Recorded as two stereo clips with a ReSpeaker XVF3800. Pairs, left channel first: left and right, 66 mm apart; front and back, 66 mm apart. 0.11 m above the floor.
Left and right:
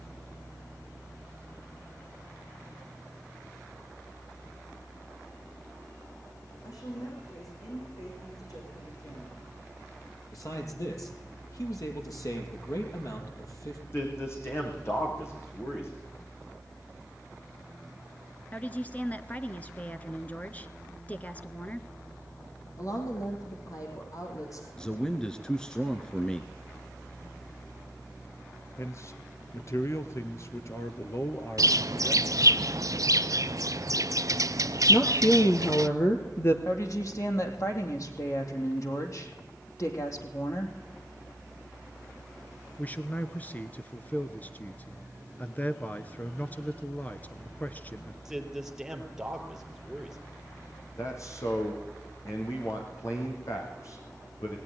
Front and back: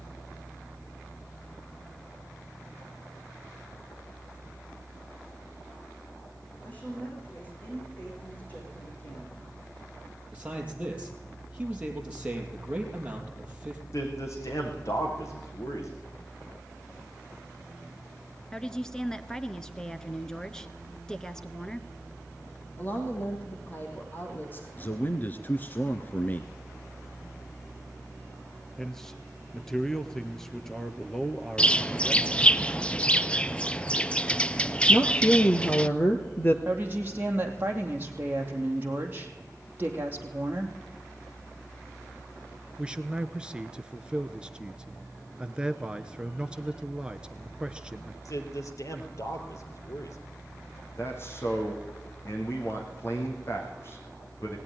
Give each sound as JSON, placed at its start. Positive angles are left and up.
{"t": 6.6, "sound": "a woman speaking", "azimuth_deg": 65, "distance_m": 7.0}
{"t": 10.3, "sound": "a man speaking", "azimuth_deg": 115, "distance_m": 4.0}
{"t": 13.9, "sound": "a man speaking", "azimuth_deg": 40, "distance_m": 7.0}
{"t": 18.5, "sound": "a woman speaking", "azimuth_deg": 65, "distance_m": 1.2}
{"t": 22.8, "sound": "a woman speaking", "azimuth_deg": 60, "distance_m": 4.0}
{"t": 24.8, "sound": "a man speaking", "azimuth_deg": 20, "distance_m": 1.2}
{"t": 28.8, "sound": "a man speaking", "azimuth_deg": 80, "distance_m": 1.7}
{"t": 31.6, "sound": "a bird", "azimuth_deg": -70, "distance_m": 0.6}
{"t": 34.9, "sound": "a woman speaking", "azimuth_deg": 50, "distance_m": 2.0}
{"t": 36.6, "sound": "a woman speaking", "azimuth_deg": 125, "distance_m": 3.5}
{"t": 42.8, "sound": "a man speaking", "azimuth_deg": 120, "distance_m": 1.2}
{"t": 48.2, "sound": "a man speaking", "azimuth_deg": -10, "distance_m": 3.5}
{"t": 51.0, "sound": "a man speaking", "azimuth_deg": 50, "distance_m": 5.5}